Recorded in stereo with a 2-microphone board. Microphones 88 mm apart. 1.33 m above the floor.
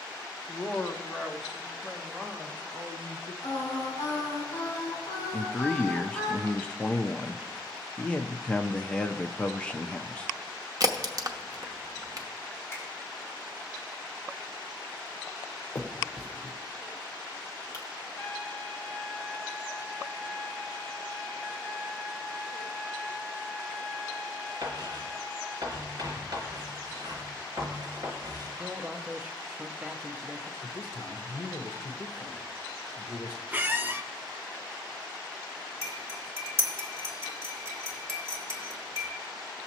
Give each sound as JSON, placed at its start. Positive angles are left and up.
{"t": 0.5, "sound": "a woman speaking", "side_deg": 30, "distance_m": 1.0}
{"t": 3.4, "sound": "singing", "side_deg": 40, "distance_m": 5.0}
{"t": 5.3, "sound": "a man speaking", "side_deg": 15, "distance_m": 0.6}
{"t": 10.8, "sound": "a crack", "side_deg": -45, "distance_m": 0.9}
{"t": 12.7, "sound": "a finger snap", "side_deg": 30, "distance_m": 4.5}
{"t": 15.8, "sound": "a finger snap", "side_deg": 40, "distance_m": 1.1}
{"t": 18.2, "sound": "a trumpet", "side_deg": 15, "distance_m": 1.4}
{"t": 24.6, "sound": "writing", "side_deg": -55, "distance_m": 4.0}
{"t": 28.6, "sound": "a man speaking", "side_deg": -15, "distance_m": 0.7}
{"t": 30.6, "sound": "a man speaking", "side_deg": 45, "distance_m": 1.1}
{"t": 33.5, "sound": "a squeak", "side_deg": -25, "distance_m": 0.5}
{"t": 35.8, "sound": "cutlery clinking", "side_deg": -35, "distance_m": 2.0}